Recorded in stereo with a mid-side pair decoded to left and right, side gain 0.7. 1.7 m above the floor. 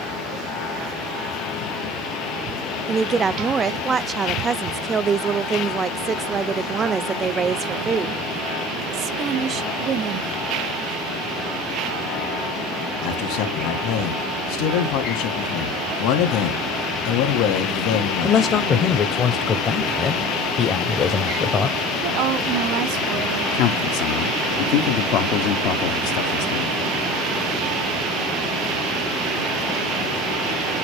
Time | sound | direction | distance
2.9 | a woman speaking | 25° right | 0.7 m
8.9 | a woman speaking | 40° right | 1.0 m
13.0 | a man speaking | 65° left | 2.5 m
18.2 | a man speaking | 35° left | 1.1 m
22.0 | a woman speaking | 65° right | 1.4 m
23.5 | a man speaking | 65° left | 1.1 m